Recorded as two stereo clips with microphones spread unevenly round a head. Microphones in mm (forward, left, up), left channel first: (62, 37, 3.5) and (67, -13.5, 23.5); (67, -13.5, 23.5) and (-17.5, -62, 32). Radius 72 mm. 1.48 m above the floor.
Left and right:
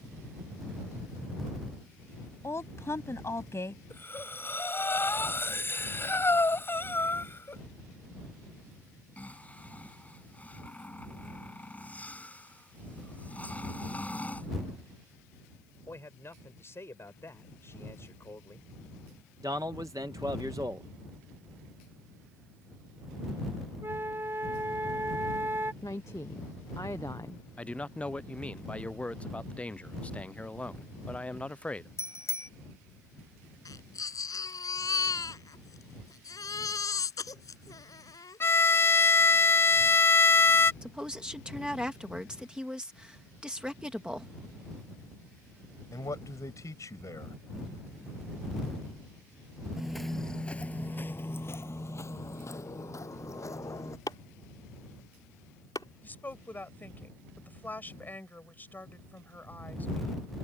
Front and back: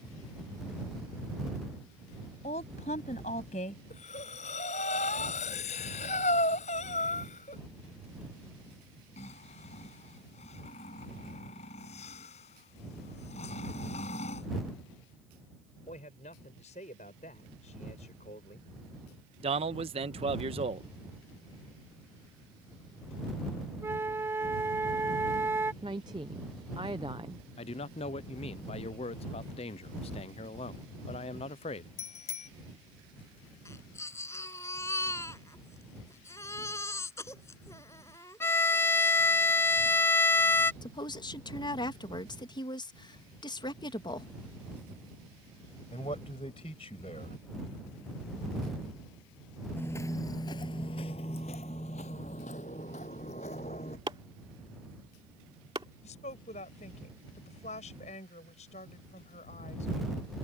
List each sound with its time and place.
2.4 s a woman speaking: 60° left
3.9 s breathing: 50° left
9.2 s snoring: 35° left
15.9 s a man speaking: 55° left
19.4 s a man speaking: 130° right
23.8 s a flute: 90° right
25.8 s a woman speaking: 150° left
27.6 s a man speaking: 35° left
32.0 s a bicycle bell: 60° left
33.6 s a baby crying: 100° left
38.4 s a violin: 80° left
40.8 s a woman speaking: 10° right
45.9 s a man speaking: 80° left
49.8 s footsteps: 30° right; by 54.0 s 75° left
54.1 s chopping: 150° left
56.0 s a woman speaking: 40° left